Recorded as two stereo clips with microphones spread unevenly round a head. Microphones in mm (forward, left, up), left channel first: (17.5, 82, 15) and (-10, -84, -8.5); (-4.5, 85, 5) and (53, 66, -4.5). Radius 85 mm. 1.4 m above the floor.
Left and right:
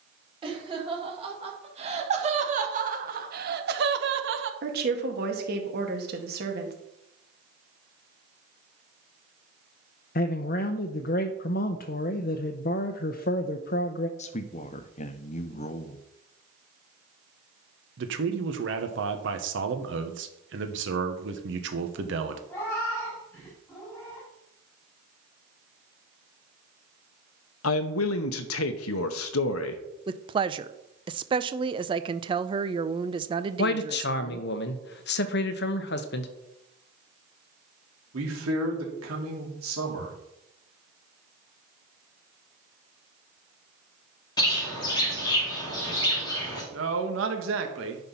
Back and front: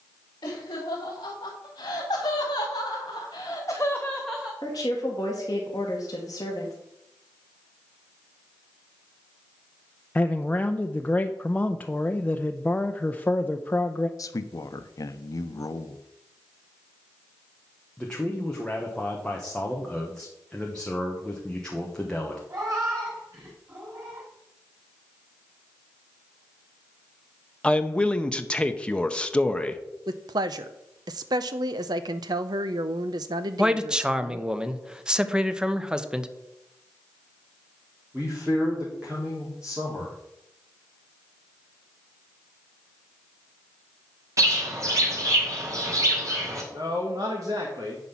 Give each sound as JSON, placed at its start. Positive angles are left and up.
{"t": 0.4, "sound": "laughter", "azimuth_deg": -160, "distance_m": 3.0}
{"t": 4.6, "sound": "a woman speaking", "azimuth_deg": -135, "distance_m": 1.8}
{"t": 10.2, "sound": "a man speaking", "azimuth_deg": 100, "distance_m": 0.6}
{"t": 14.2, "sound": "a man speaking", "azimuth_deg": 135, "distance_m": 0.8}
{"t": 18.0, "sound": "a man speaking", "azimuth_deg": -110, "distance_m": 1.1}
{"t": 22.5, "sound": "a cat meowing", "azimuth_deg": 5, "distance_m": 5.5}
{"t": 27.6, "sound": "a man speaking", "azimuth_deg": 85, "distance_m": 0.8}
{"t": 30.1, "sound": "a woman speaking", "azimuth_deg": -35, "distance_m": 0.5}
{"t": 33.6, "sound": "a man speaking", "azimuth_deg": 55, "distance_m": 1.0}
{"t": 38.1, "sound": "a man speaking", "azimuth_deg": -100, "distance_m": 2.5}
{"t": 44.4, "sound": "a bird", "azimuth_deg": 15, "distance_m": 3.5}
{"t": 46.7, "sound": "a man speaking", "azimuth_deg": -85, "distance_m": 1.4}